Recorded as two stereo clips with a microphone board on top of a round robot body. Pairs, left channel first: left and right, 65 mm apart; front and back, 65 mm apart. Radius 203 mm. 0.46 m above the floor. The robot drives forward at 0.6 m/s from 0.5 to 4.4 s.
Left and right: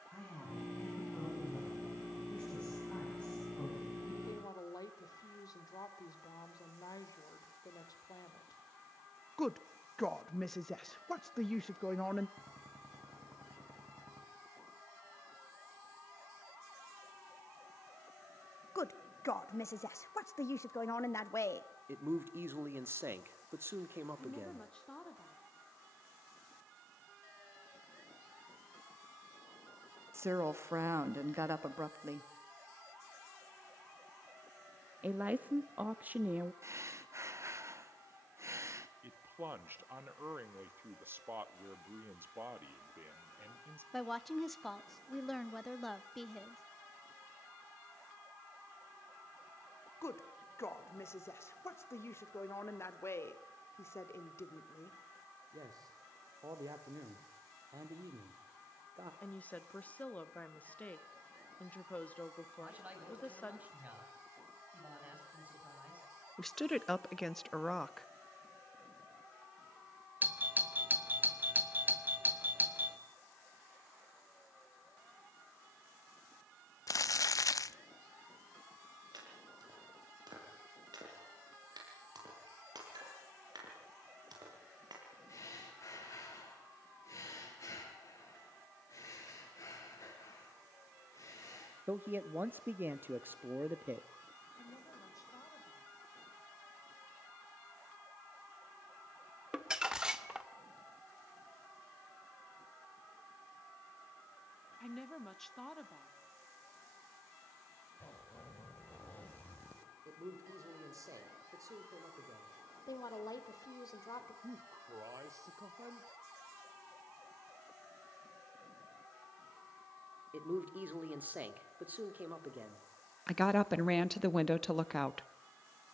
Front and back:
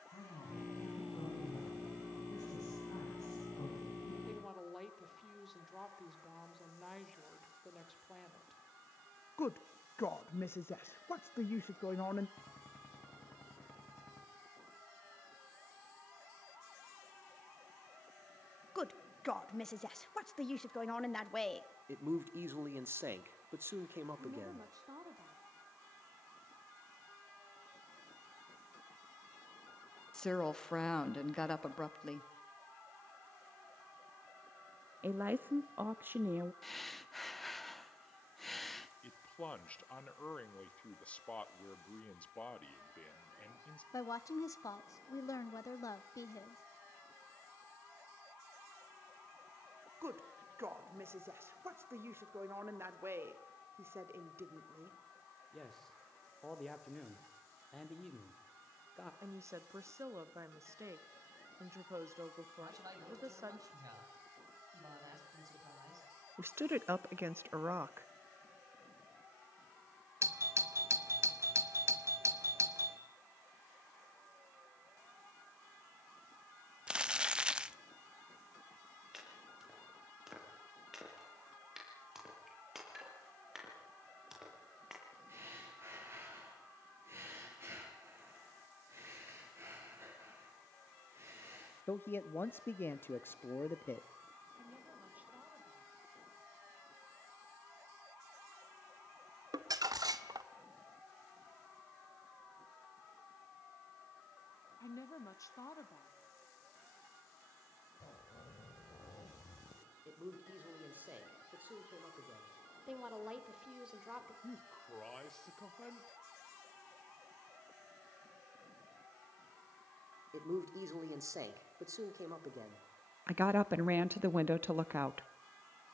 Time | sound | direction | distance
0.1 | a woman speaking | 15° left | 8.5 m
4.2 | a woman speaking | 90° left | 2.5 m
9.4 | a woman speaking | 5° left | 0.7 m
12.4 | a gunshot | 60° right | 3 m
18.8 | a woman speaking | 80° left | 1.1 m
21.9 | a man speaking | 135° right | 1.4 m
24.2 | a woman speaking | 165° left | 1.8 m
30.1 | a woman speaking | 75° right | 1.3 m
35.0 | a woman speaking | 140° right | 0.9 m
36.6 | breathing | 85° right | 1.6 m
39.0 | a man speaking | 60° right | 1.4 m
43.9 | a woman speaking | straight ahead | 1.2 m
50.0 | a woman speaking | 135° left | 1.9 m
55.5 | a man speaking | 85° right | 1.9 m
59.2 | a woman speaking | 150° left | 1.2 m
62.6 | a man speaking | 155° right | 6.5 m
66.4 | a woman speaking | 170° left | 0.8 m
70.2 | a doorbell | 145° right | 2 m
76.9 | crumpling | 105° left | 0.7 m
79.1 | chopping | 95° right | 6 m
85.3 | breathing | 125° left | 5 m
91.9 | a man speaking | 45° right | 1.0 m
94.5 | a woman speaking | 115° left | 4 m
99.5 | crumpling | 170° right | 1.5 m
104.8 | a woman speaking | 5° left | 1.7 m
108.0 | a zipper | 25° left | 3 m
110.0 | a man speaking | 120° right | 3.5 m
112.9 | a woman speaking | 105° left | 2.5 m
114.4 | a man speaking | 80° right | 1.8 m
120.3 | a man speaking | 150° right | 2 m
123.3 | a woman speaking | 170° left | 0.8 m